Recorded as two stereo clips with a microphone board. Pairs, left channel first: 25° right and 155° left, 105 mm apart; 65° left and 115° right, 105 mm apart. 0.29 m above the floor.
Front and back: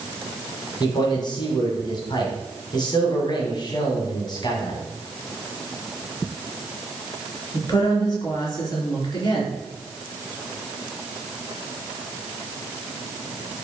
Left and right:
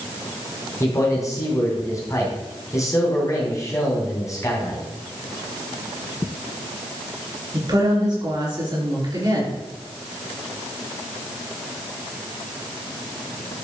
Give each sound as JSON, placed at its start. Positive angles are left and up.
{"t": 0.8, "sound": "a man speaking", "azimuth_deg": 15, "distance_m": 3.0}
{"t": 7.5, "sound": "a woman speaking", "azimuth_deg": -70, "distance_m": 3.5}